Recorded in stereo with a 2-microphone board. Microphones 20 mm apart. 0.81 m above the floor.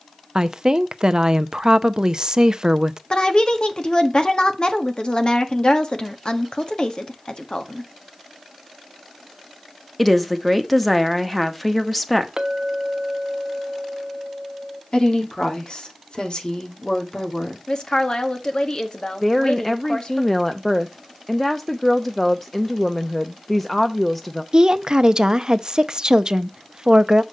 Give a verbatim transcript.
I think that I am probably safer with... But I really think that you had better not meddle with little American girls that are uncultivated, as you call them. It is the great desire I have for your respect. At any price, says he, word by word. Miss Carlyle looked at Lady Isabel. There in every female at birth, and as the girl develops into womanhood, these ovules develop. He and Khadija had six children, four girls.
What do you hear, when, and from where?
0.3 s a woman speaking: 40° right (ahead or behind), 0.5 m
3.1 s a woman speaking: 50° left (ahead or behind), 1.4 m
10.0 s a woman speaking: 5° left (ahead or behind), 1.0 m
12.4 s a clink: 40° right (ahead or behind), 0.9 m
14.9 s a woman speaking: 50° left (ahead or behind), 2.5 m
17.7 s a woman speaking: 45° left (ahead or behind), 1.5 m
19.2 s a woman speaking: 15° left (ahead or behind), 0.5 m
24.5 s a woman speaking: 45° right (ahead or behind), 0.5 m